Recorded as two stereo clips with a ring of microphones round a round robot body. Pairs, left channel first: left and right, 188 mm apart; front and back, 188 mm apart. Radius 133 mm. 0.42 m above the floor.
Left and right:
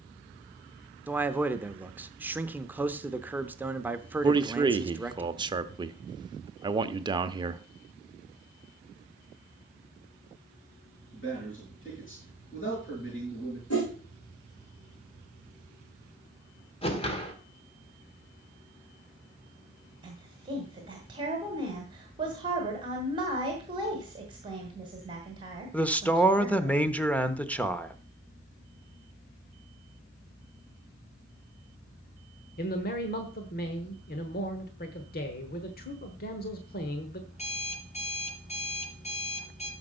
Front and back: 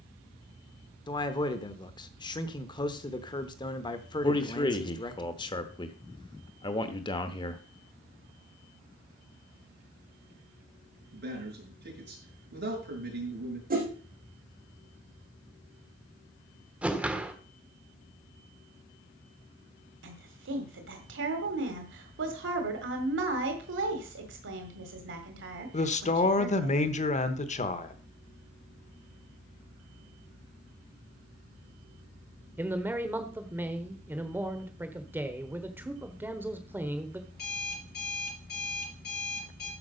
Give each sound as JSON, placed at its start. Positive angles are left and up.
{"t": 1.1, "sound": "a man speaking", "azimuth_deg": -25, "distance_m": 0.8}
{"t": 4.2, "sound": "a man speaking", "azimuth_deg": -50, "distance_m": 0.8}
{"t": 11.1, "sound": "a man speaking", "azimuth_deg": 155, "distance_m": 6.5}
{"t": 13.7, "sound": "a whoosh", "azimuth_deg": 140, "distance_m": 5.0}
{"t": 16.8, "sound": "a whoosh", "azimuth_deg": 105, "distance_m": 1.5}
{"t": 20.0, "sound": "a woman speaking", "azimuth_deg": -160, "distance_m": 1.7}
{"t": 25.7, "sound": "a man speaking", "azimuth_deg": 10, "distance_m": 1.0}
{"t": 32.6, "sound": "a man speaking", "azimuth_deg": 105, "distance_m": 1.1}
{"t": 37.3, "sound": "an alarm clock", "azimuth_deg": 35, "distance_m": 6.0}